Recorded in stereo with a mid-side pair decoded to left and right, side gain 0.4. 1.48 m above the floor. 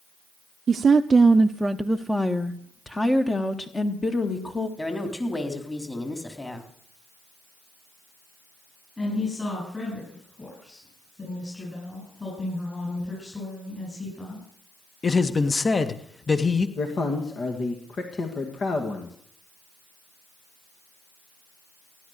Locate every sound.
0.7 s a woman speaking: 55° right, 0.7 m; by 4.7 s 30° left, 2.5 m
4.8 s a woman speaking: 15° left, 4 m
9.0 s a woman speaking: 25° left, 9.5 m
15.0 s a man speaking: 30° left, 1.6 m
16.8 s a man speaking: 50° left, 2 m